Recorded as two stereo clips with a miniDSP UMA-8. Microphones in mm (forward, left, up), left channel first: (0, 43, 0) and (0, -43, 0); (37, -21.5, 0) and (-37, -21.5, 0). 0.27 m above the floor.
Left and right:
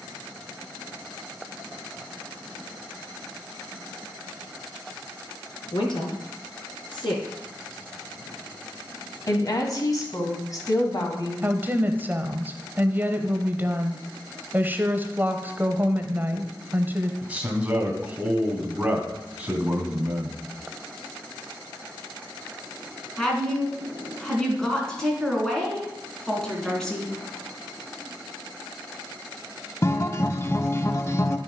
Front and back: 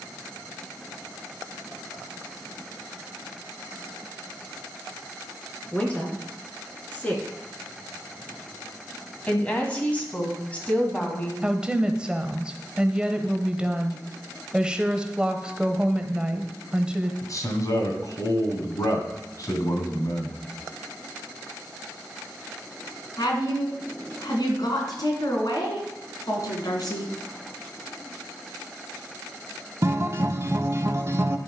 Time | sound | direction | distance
5.7 | a woman speaking | 70° left | 3 m
9.3 | a woman speaking | 65° left | 2 m
11.4 | a woman speaking | 120° right | 1.0 m
17.2 | a man speaking | 20° right | 1.9 m
23.2 | a woman speaking | 10° left | 3.5 m
29.8 | a guitar | 140° left | 0.7 m